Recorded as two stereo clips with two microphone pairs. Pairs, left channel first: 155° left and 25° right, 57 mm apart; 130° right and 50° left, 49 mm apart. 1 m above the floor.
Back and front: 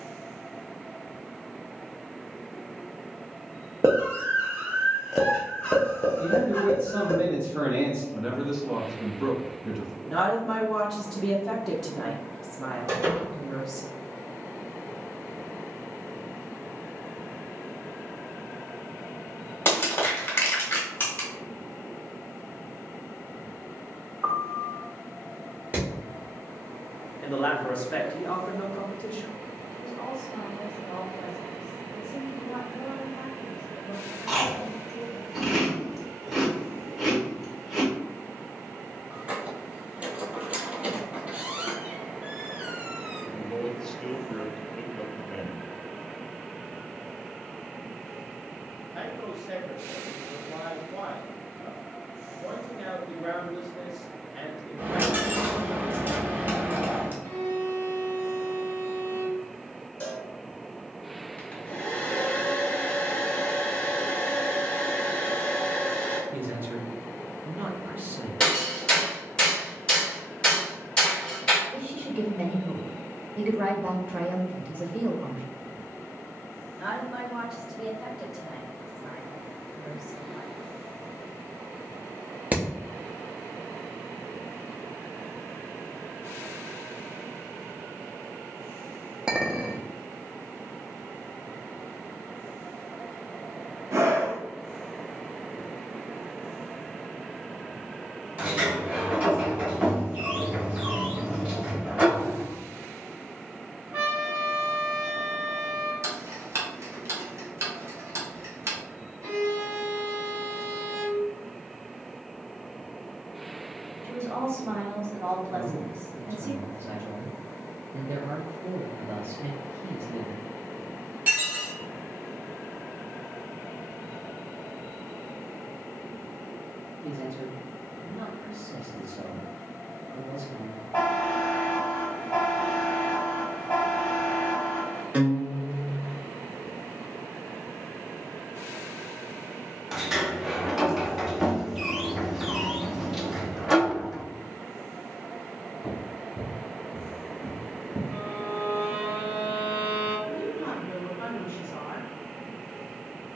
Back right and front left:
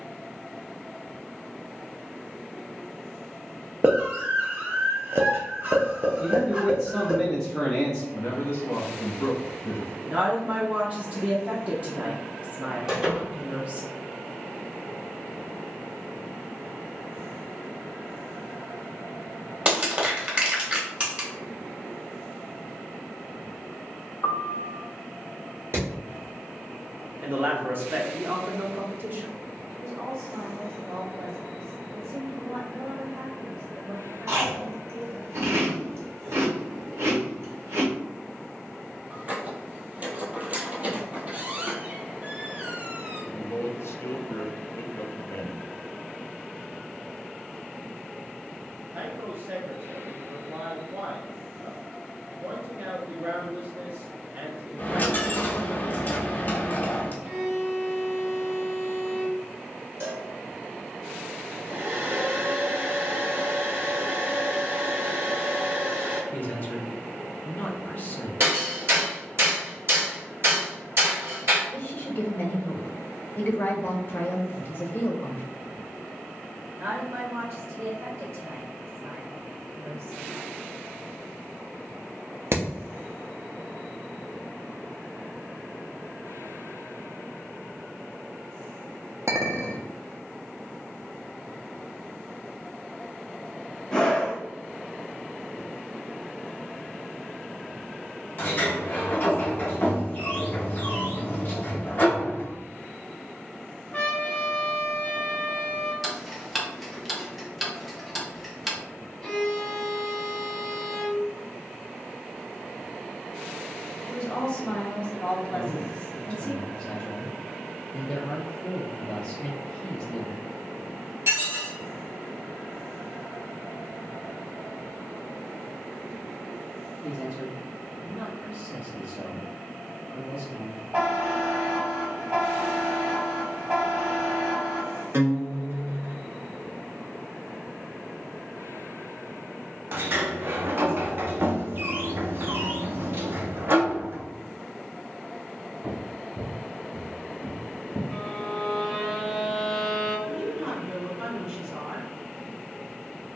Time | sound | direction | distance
3.8 | a scream | straight ahead | 0.9 m
6.2 | a man speaking | 50° right | 1.1 m
8.1 | a man speaking | 105° right | 1.3 m
10.1 | a woman speaking | 80° left | 0.7 m
12.9 | a door slam | 30° right | 1.6 m
19.6 | crushing | 110° left | 1.4 m
24.2 | a piano | 90° right | 0.6 m
25.7 | hammering | 35° left | 1.6 m
27.2 | a man speaking | 90° left | 0.9 m
29.7 | a woman speaking | 80° left | 2.0 m
34.3 | chewing | 65° left | 1.5 m
39.1 | a squeak | 20° left | 1.2 m
43.3 | a man speaking | 130° right | 0.6 m
48.9 | a man speaking | 65° left | 0.7 m
54.8 | a dropped coin | 80° right | 0.8 m
57.2 | a violin | 95° left | 2 m
60.0 | a cowbell | 90° left | 1.3 m
61.4 | a hair dryer | 95° left | 0.9 m
66.3 | a man speaking | 80° right | 0.9 m
68.4 | hammering | 85° left | 1.7 m
71.7 | a woman speaking | 85° right | 1.1 m
76.8 | a woman speaking | 70° left | 1.6 m
82.5 | hammering | 30° left | 0.6 m
89.3 | a clink | 50° left | 0.7 m
93.9 | a scream | 55° right | 0.8 m
98.4 | a sliding door | 85° right | 1.2 m
103.9 | a trumpet | 70° right | 2 m
106.0 | ticking | 40° right | 0.8 m
109.2 | a violin | 50° right | 1.1 m
114.0 | a woman speaking | 65° right | 1.0 m
115.5 | a man speaking | 60° right | 0.6 m
121.3 | dishes clattering | 30° left | 1.4 m
127.0 | a man speaking | 30° right | 1.7 m
130.9 | a buzzer | 95° left | 2.0 m
135.1 | a guitar | 35° left | 1.0 m
139.9 | a sliding door | 60° left | 0.5 m
145.8 | footsteps | 60° left | 1.1 m
148.1 | a violin | 40° right | 0.9 m
150.3 | a woman speaking | 110° left | 1.8 m